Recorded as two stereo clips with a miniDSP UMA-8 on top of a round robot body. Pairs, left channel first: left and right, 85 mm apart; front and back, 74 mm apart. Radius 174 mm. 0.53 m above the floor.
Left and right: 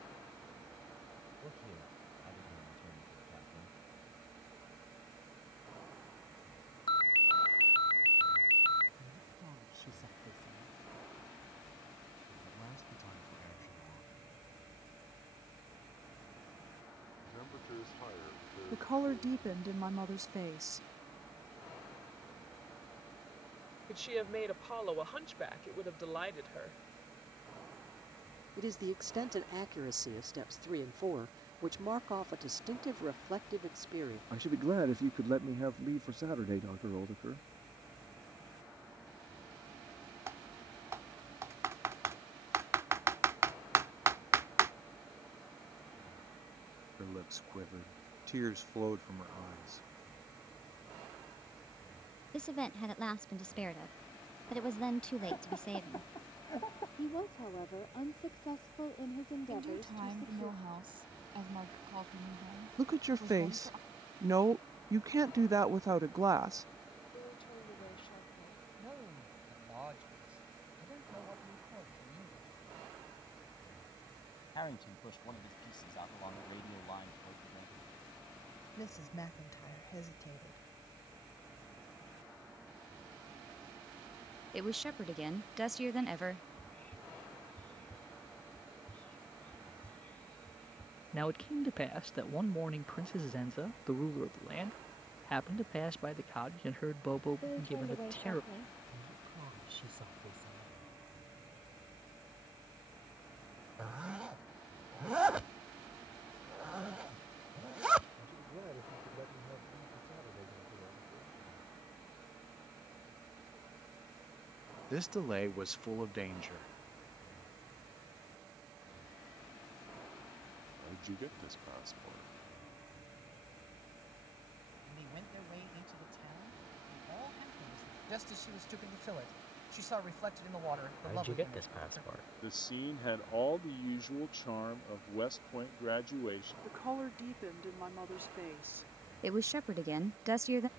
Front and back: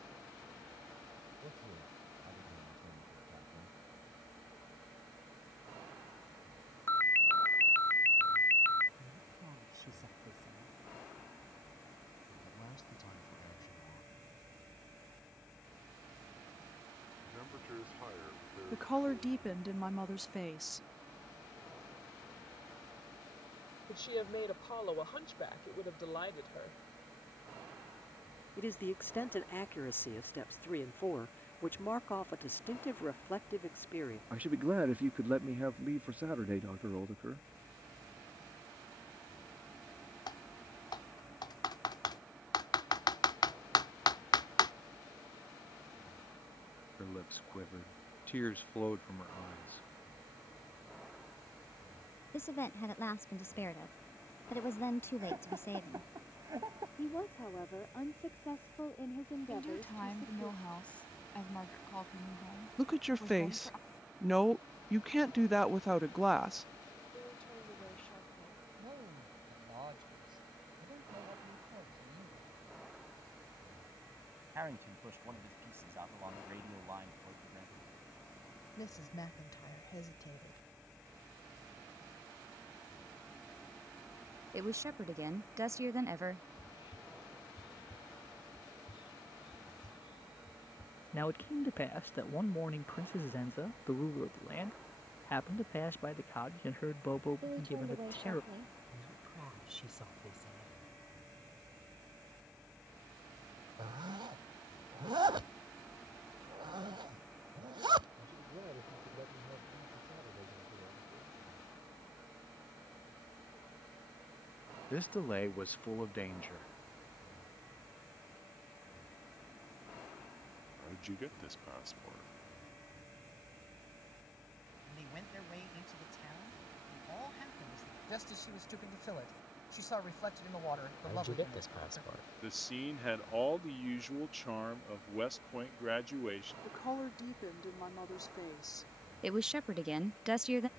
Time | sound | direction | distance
1.4 | a man speaking | 170° right | ?
6.9 | a ringtone | 60° left | ?
9.0 | a woman speaking | 140° right | ?
12.4 | a man speaking | 30° left | ?
17.2 | a man speaking | 110° left | ?
18.7 | a woman speaking | 90° right | ?
23.9 | a woman speaking | 5° right | ?
28.6 | a man speaking | 60° right | ?
34.3 | a man speaking | 115° right | ?
40.3 | typing on a keyboard | 30° right | ?
47.0 | a man speaking | 60° right | ?
52.3 | a woman speaking | 20° left | ?
55.2 | laughter | 135° left | ?
57.0 | a woman speaking | 60° left | ?
59.5 | a woman speaking | 70° right | ?
62.8 | a woman speaking | 90° right | ?
67.1 | a woman speaking | 75° left | ?
68.8 | a man speaking | 165° right | ?
74.5 | a man speaking | 120° left | ?
78.8 | a woman speaking | 40° left | ?
84.5 | a woman speaking | straight behind | ?
86.5 | whispering | 15° left | ?
91.1 | a man speaking | 20° left | ?
97.4 | a woman speaking | 160° left | ?
98.9 | a woman speaking | 100° right | ?
103.8 | a zipper | 170° right | ?
108.2 | a man speaking | 155° right | ?
114.9 | a man speaking | 20° right | ?
120.8 | a man speaking | 95° right | ?
124.9 | a man speaking | 85° right | ?
128.1 | a man speaking | 40° right | ?
131.0 | a man speaking | 15° left | ?
132.4 | a man speaking | 90° left | ?
136.6 | a woman speaking | 25° right | ?
139.2 | a woman speaking | 105° right | ?